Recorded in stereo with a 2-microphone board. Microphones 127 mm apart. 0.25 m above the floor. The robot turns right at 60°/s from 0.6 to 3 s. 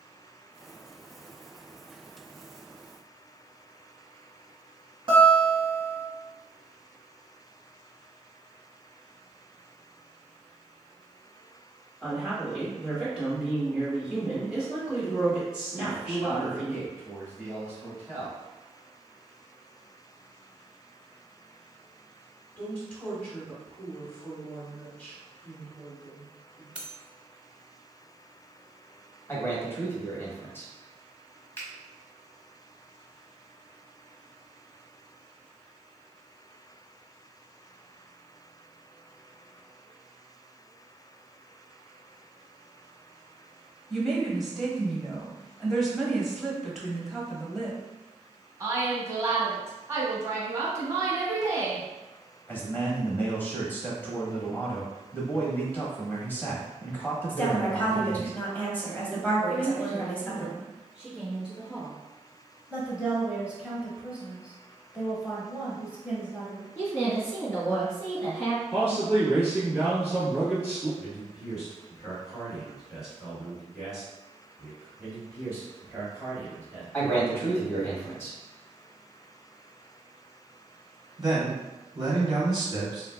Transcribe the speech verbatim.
Unhappily, their victim, being merely human, is likely to grow a bit snappish. Now, the gate towards the Ellis Hotel. Don't torture the poor forlorn wretch. I grant the truth of your inference. You may be mistaken, you know, and there's many a slip between the cup and the lip. I am glad of it. I will drive you out to mine every day. As the man in the mail shirt stepped toward little Otto, the boy leaped up from where he sat and caught the Stepan Arkadyevitch did not answer as the barber was ordered on his summon. She came into the hall. Let the Delawares count the prisoners. They will find one whose skin is not in. You've never seen the work, see the hat. Possibly racing down some rugged slope. Pierce Pericardium's best fellow could guess. We have committed Pierce Pericardium's death. I grant the truth of your inference. Then, letting down the steps,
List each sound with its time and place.
5.1 s a guitar: 45° right (ahead or behind), 1.4 m
12.0 s a woman speaking: 5° right (ahead or behind), 1.4 m
15.8 s a man speaking: 15° right (ahead or behind), 1.3 m
22.6 s a woman speaking: 10° left (ahead or behind), 1.5 m
26.8 s cutlery clinking: 10° right (ahead or behind), 0.6 m
29.3 s a man speaking: 15° left (ahead or behind), 0.9 m
31.6 s a finger snap: 15° left (ahead or behind), 1.2 m
43.9 s a woman speaking: centre (ahead or behind), 0.9 m
48.6 s a woman speaking: 25° right (ahead or behind), 1.3 m
52.5 s a man speaking: 15° left (ahead or behind), 1.1 m
57.3 s a woman speaking: 10° left (ahead or behind), 1.0 m
59.5 s a woman speaking: 5° right (ahead or behind), 1.4 m
62.7 s a woman speaking: 10° right (ahead or behind), 1.0 m
66.8 s a woman speaking: 15° left (ahead or behind), 1.6 m
68.7 s a man speaking: 10° right (ahead or behind), 1.8 m
71.0 s a man speaking: 5° right (ahead or behind), 1.8 m
75.0 s a man speaking: 20° right (ahead or behind), 1.4 m
76.9 s a man speaking: 15° left (ahead or behind), 1.8 m
81.2 s a man speaking: 35° right (ahead or behind), 1.8 m